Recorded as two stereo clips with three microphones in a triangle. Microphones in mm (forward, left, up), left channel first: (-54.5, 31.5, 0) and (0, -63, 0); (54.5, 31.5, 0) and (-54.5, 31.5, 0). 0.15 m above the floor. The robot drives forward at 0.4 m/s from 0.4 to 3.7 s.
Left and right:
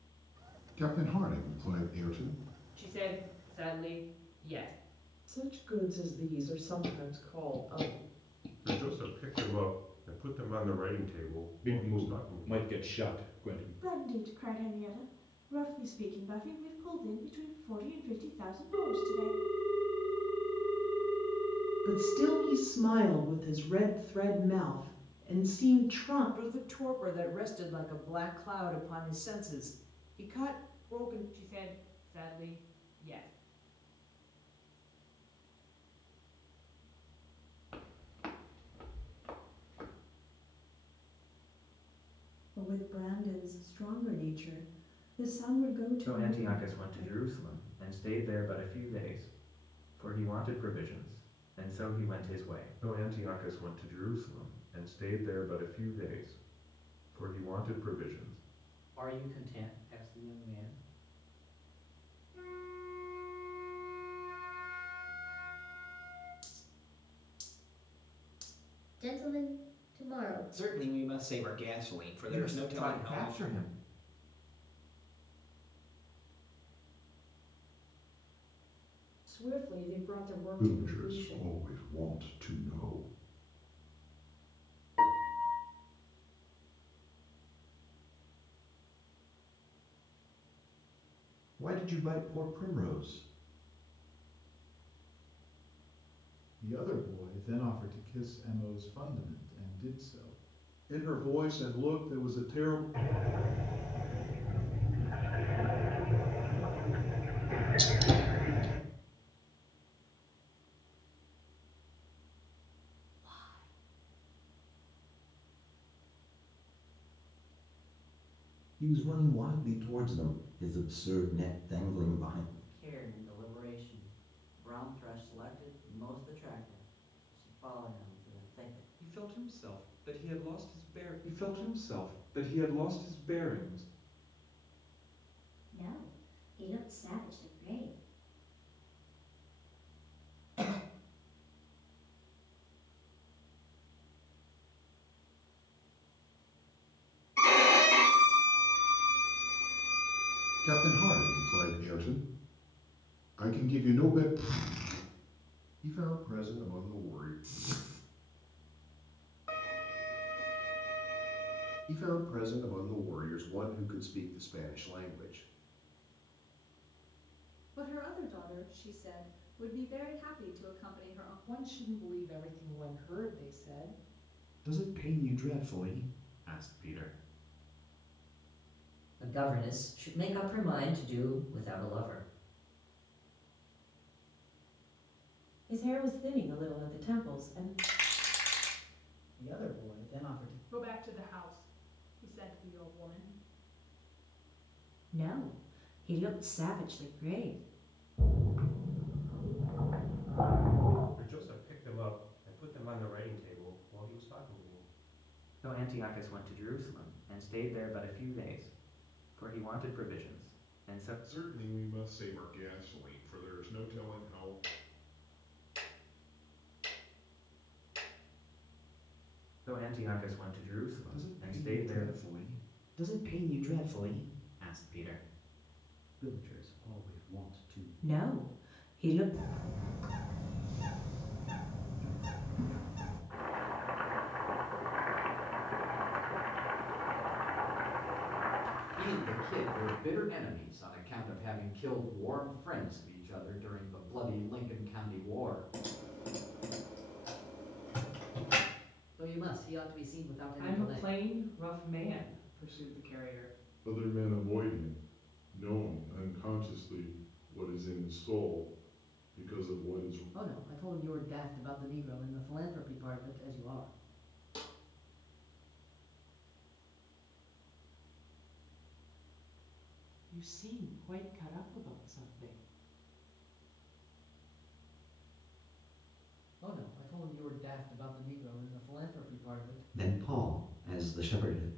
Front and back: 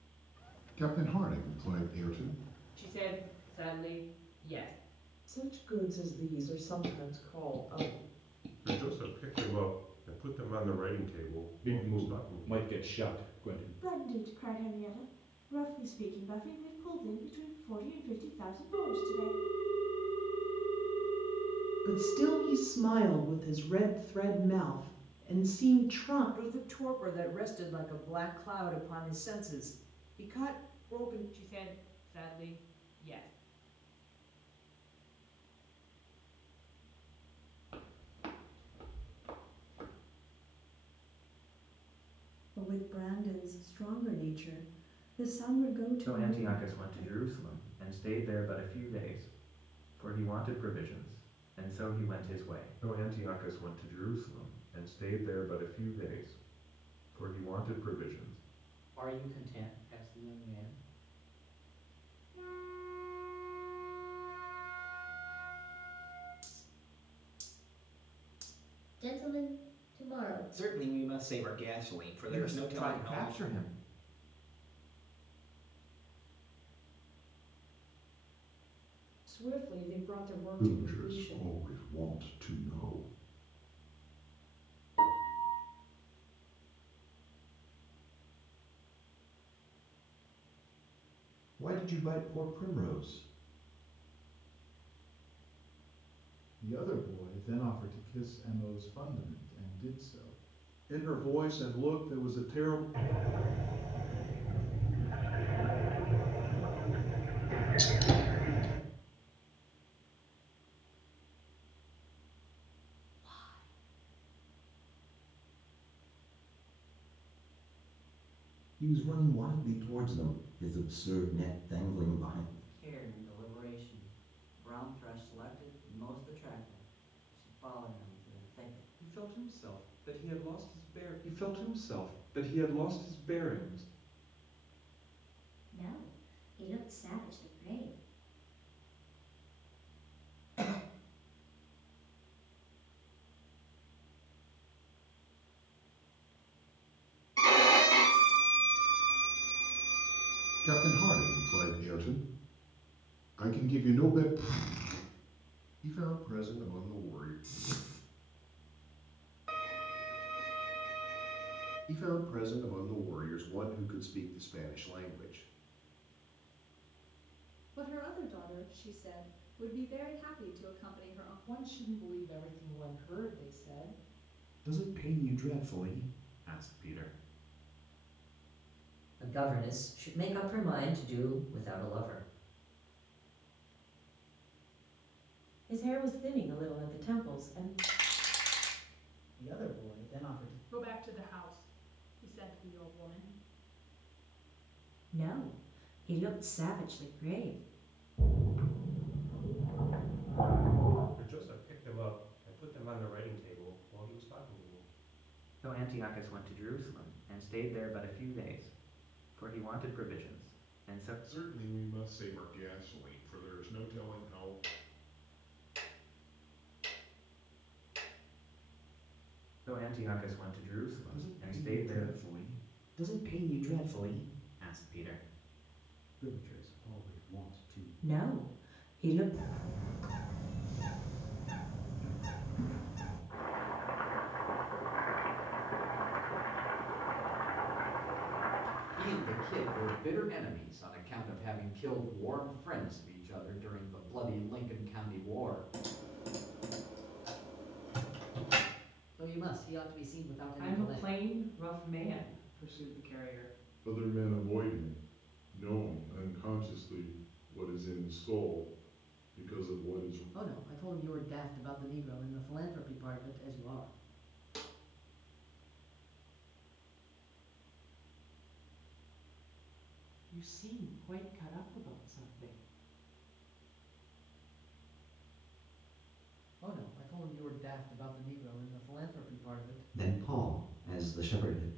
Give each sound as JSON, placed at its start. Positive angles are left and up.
{"t": 0.8, "sound": "a man speaking", "azimuth_deg": -35, "distance_m": 1.1}
{"t": 2.8, "sound": "a woman speaking", "azimuth_deg": 15, "distance_m": 2.0}
{"t": 5.3, "sound": "a woman speaking", "azimuth_deg": 10, "distance_m": 1.3}
{"t": 6.8, "sound": "ticking", "azimuth_deg": 165, "distance_m": 0.9}
{"t": 8.7, "sound": "a man speaking", "azimuth_deg": -130, "distance_m": 1.7}
{"t": 11.6, "sound": "a man speaking", "azimuth_deg": -160, "distance_m": 2.5}
{"t": 13.8, "sound": "a woman speaking", "azimuth_deg": -15, "distance_m": 1.7}
{"t": 18.7, "sound": "a ringtone", "azimuth_deg": 45, "distance_m": 0.8}
{"t": 21.9, "sound": "a woman speaking", "azimuth_deg": 65, "distance_m": 1.6}
{"t": 26.4, "sound": "a woman speaking", "azimuth_deg": -170, "distance_m": 1.2}
{"t": 31.3, "sound": "a woman speaking", "azimuth_deg": -80, "distance_m": 1.1}
{"t": 37.7, "sound": "footsteps", "azimuth_deg": -150, "distance_m": 1.7}
{"t": 42.6, "sound": "a woman speaking", "azimuth_deg": 95, "distance_m": 1.4}
{"t": 46.0, "sound": "a man speaking", "azimuth_deg": 105, "distance_m": 1.2}
{"t": 52.8, "sound": "a man speaking", "azimuth_deg": 25, "distance_m": 1.9}
{"t": 59.0, "sound": "a man speaking", "azimuth_deg": 105, "distance_m": 1.5}
{"t": 62.3, "sound": "a flute", "azimuth_deg": -150, "distance_m": 1.1}
{"t": 66.4, "sound": "a dropped coin", "azimuth_deg": 120, "distance_m": 0.9}
{"t": 69.0, "sound": "a woman speaking", "azimuth_deg": 15, "distance_m": 1.7}
{"t": 70.5, "sound": "a man speaking", "azimuth_deg": -175, "distance_m": 1.2}
{"t": 72.3, "sound": "a man speaking", "azimuth_deg": -65, "distance_m": 1.4}
{"t": 79.3, "sound": "a woman speaking", "azimuth_deg": 170, "distance_m": 1.6}
{"t": 80.6, "sound": "a man speaking", "azimuth_deg": 70, "distance_m": 1.8}
{"t": 85.0, "sound": "a piano", "azimuth_deg": 25, "distance_m": 0.6}
{"t": 91.6, "sound": "a man speaking", "azimuth_deg": 10, "distance_m": 1.8}
{"t": 96.6, "sound": "a man speaking", "azimuth_deg": 30, "distance_m": 1.6}
{"t": 100.9, "sound": "a man speaking", "azimuth_deg": 130, "distance_m": 1.4}
{"t": 102.9, "sound": "breathing", "azimuth_deg": -175, "distance_m": 1.9}
{"t": 107.8, "sound": "a gunshot", "azimuth_deg": -80, "distance_m": 0.6}
{"t": 113.2, "sound": "whispering", "azimuth_deg": -75, "distance_m": 1.1}
{"t": 118.8, "sound": "a man speaking", "azimuth_deg": -150, "distance_m": 1.9}
{"t": 122.5, "sound": "a man speaking", "azimuth_deg": 90, "distance_m": 1.7}
{"t": 129.0, "sound": "a man speaking", "azimuth_deg": 40, "distance_m": 1.2}
{"t": 131.2, "sound": "a man speaking", "azimuth_deg": 85, "distance_m": 1.8}
{"t": 135.7, "sound": "a woman speaking", "azimuth_deg": 85, "distance_m": 2.5}
{"t": 140.6, "sound": "a cough", "azimuth_deg": -35, "distance_m": 1.1}
{"t": 147.4, "sound": "a violin", "azimuth_deg": 60, "distance_m": 0.7}
{"t": 150.6, "sound": "a man speaking", "azimuth_deg": 60, "distance_m": 1.2}
{"t": 154.4, "sound": "a zipper", "azimuth_deg": 55, "distance_m": 0.6}
{"t": 155.8, "sound": "a man speaking", "azimuth_deg": -90, "distance_m": 1.1}
{"t": 157.4, "sound": "a whoosh", "azimuth_deg": -45, "distance_m": 0.7}
{"t": 159.5, "sound": "a violin", "azimuth_deg": 90, "distance_m": 0.6}
{"t": 161.9, "sound": "a man speaking", "azimuth_deg": 125, "distance_m": 1.1}
{"t": 167.8, "sound": "a woman speaking", "azimuth_deg": 155, "distance_m": 1.6}
{"t": 171.5, "sound": "a woman speaking", "azimuth_deg": 20, "distance_m": 1.7}
{"t": 174.7, "sound": "a man speaking", "azimuth_deg": -165, "distance_m": 1.2}
{"t": 179.2, "sound": "a man speaking", "azimuth_deg": 125, "distance_m": 1.9}
{"t": 185.7, "sound": "a woman speaking", "azimuth_deg": 90, "distance_m": 2.0}
{"t": 187.8, "sound": "a rattle", "azimuth_deg": 50, "distance_m": 0.9}
{"t": 189.4, "sound": "a man speaking", "azimuth_deg": 120, "distance_m": 1.8}
{"t": 190.7, "sound": "a woman speaking", "azimuth_deg": -125, "distance_m": 1.6}
{"t": 195.1, "sound": "a woman speaking", "azimuth_deg": -130, "distance_m": 1.2}
{"t": 198.2, "sound": "a splash", "azimuth_deg": 5, "distance_m": 1.3}
{"t": 201.2, "sound": "a man speaking", "azimuth_deg": 155, "distance_m": 2.0}
{"t": 205.6, "sound": "a man speaking", "azimuth_deg": 125, "distance_m": 1.1}
{"t": 211.2, "sound": "a man speaking", "azimuth_deg": 65, "distance_m": 1.8}
{"t": 214.6, "sound": "ticking", "azimuth_deg": 155, "distance_m": 1.9}
{"t": 219.7, "sound": "a man speaking", "azimuth_deg": 165, "distance_m": 1.9}
{"t": 221.1, "sound": "a man speaking", "azimuth_deg": 125, "distance_m": 1.3}
{"t": 223.0, "sound": "a man speaking", "azimuth_deg": 170, "distance_m": 1.6}
{"t": 226.2, "sound": "a man speaking", "azimuth_deg": 5, "distance_m": 1.4}
{"t": 228.0, "sound": "a woman speaking", "azimuth_deg": -150, "distance_m": 1.3}
{"t": 229.3, "sound": "a bird", "azimuth_deg": -20, "distance_m": 1.2}
{"t": 233.3, "sound": "boiling", "azimuth_deg": 25, "distance_m": 0.9}
{"t": 239.0, "sound": "a man speaking", "azimuth_deg": 175, "distance_m": 1.7}
{"t": 245.7, "sound": "typing on a keyboard", "azimuth_deg": -165, "distance_m": 1.6}
{"t": 249.2, "sound": "a man speaking", "azimuth_deg": 55, "distance_m": 1.8}
{"t": 250.6, "sound": "a woman speaking", "azimuth_deg": 105, "distance_m": 1.6}
{"t": 253.8, "sound": "a man speaking", "azimuth_deg": 140, "distance_m": 1.6}
{"t": 260.3, "sound": "a man speaking", "azimuth_deg": -95, "distance_m": 1.6}
{"t": 264.6, "sound": "a snare drum", "azimuth_deg": 90, "distance_m": 1.1}
{"t": 270.3, "sound": "a woman speaking", "azimuth_deg": -135, "distance_m": 1.6}
{"t": 276.6, "sound": "a man speaking", "azimuth_deg": 125, "distance_m": 1.9}
{"t": 279.9, "sound": "a man speaking", "azimuth_deg": 20, "distance_m": 1.6}